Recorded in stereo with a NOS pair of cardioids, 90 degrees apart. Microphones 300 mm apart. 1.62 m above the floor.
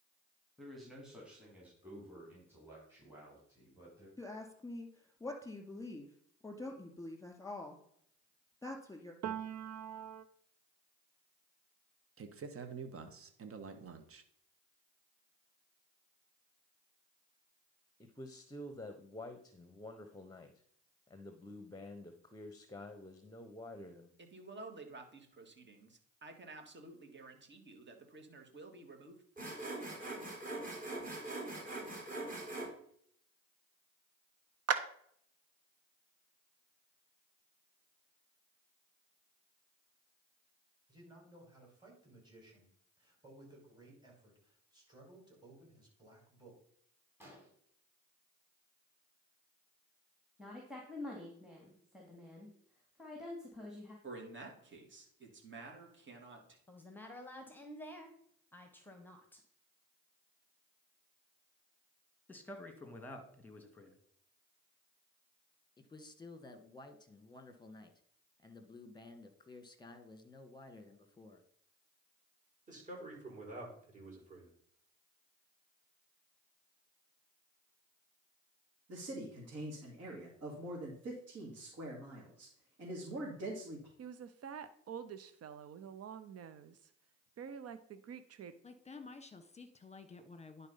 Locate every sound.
0.6 s a man speaking: straight ahead, 2 m; by 4.1 s 10° right, 6.5 m
4.2 s a woman speaking: 10° left, 2.5 m
9.2 s a piano: 65° right, 0.7 m
12.2 s a man speaking: 50° right, 1.3 m
18.0 s a man speaking: 10° left, 1.0 m
24.2 s a woman speaking: 40° right, 1.9 m
29.4 s sawing: 25° right, 4 m
34.7 s a clap: 55° right, 1.0 m
40.9 s a man speaking: 15° right, 5.5 m
47.2 s an explosion: 10° right, 4.5 m
50.4 s a woman speaking: straight ahead, 2.5 m
54.0 s a man speaking: 40° right, 3 m
56.7 s a woman speaking: 5° left, 1.4 m
62.3 s a man speaking: 5° left, 2 m
65.8 s a man speaking: 15° left, 1.6 m
72.7 s a man speaking: 25° right, 5 m
78.9 s a man speaking: 55° right, 2.5 m
84.0 s a woman speaking: 55° right, 0.7 m
88.6 s a woman speaking: 20° left, 1.3 m